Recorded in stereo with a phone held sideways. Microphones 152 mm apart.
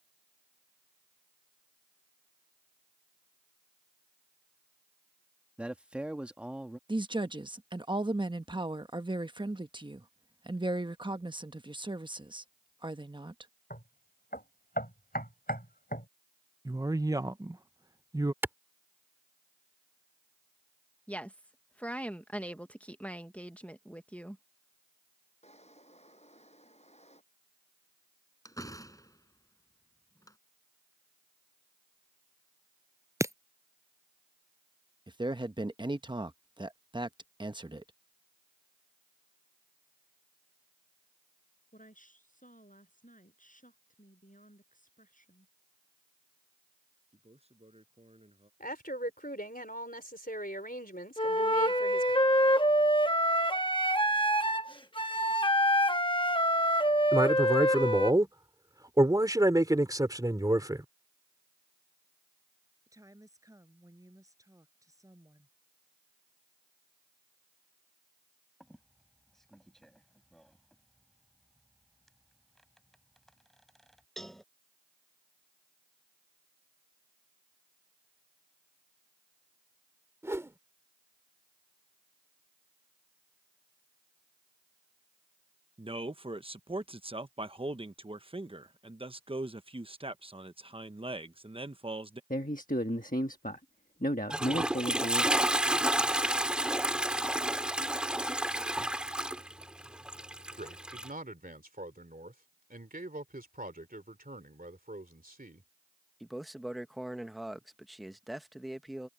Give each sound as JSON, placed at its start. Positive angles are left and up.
{"t": 5.6, "sound": "a man speaking", "side_deg": -5}
{"t": 6.9, "sound": "a woman speaking", "side_deg": -30}
{"t": 13.7, "sound": "knocking", "side_deg": 85}
{"t": 16.6, "sound": "a woman speaking", "side_deg": -25}
{"t": 18.4, "sound": "a clap", "side_deg": -15}
{"t": 21.1, "sound": "a woman speaking", "side_deg": 10}
{"t": 25.4, "sound": "a drawer", "side_deg": 45}
{"t": 28.4, "sound": "a door slam", "side_deg": 20}
{"t": 33.2, "sound": "breaking glass", "side_deg": -20}
{"t": 35.1, "sound": "a man speaking", "side_deg": -30}
{"t": 41.7, "sound": "a woman speaking", "side_deg": 60}
{"t": 47.1, "sound": "a man speaking", "side_deg": -45}
{"t": 48.6, "sound": "a woman speaking", "side_deg": 75}
{"t": 51.2, "sound": "a flute", "side_deg": 35}
{"t": 57.1, "sound": "a man speaking", "side_deg": -25}
{"t": 62.9, "sound": "a woman speaking", "side_deg": -20}
{"t": 68.6, "sound": "a squeak", "side_deg": 0}
{"t": 74.2, "sound": "a cowbell", "side_deg": 0}
{"t": 80.2, "sound": "a whoosh", "side_deg": -20}
{"t": 85.8, "sound": "a man speaking", "side_deg": -40}
{"t": 92.3, "sound": "a man speaking", "side_deg": 65}
{"t": 94.3, "sound": "a toilet flushing", "side_deg": -5}
{"t": 100.6, "sound": "a man speaking", "side_deg": -70}
{"t": 106.2, "sound": "a man speaking", "side_deg": 0}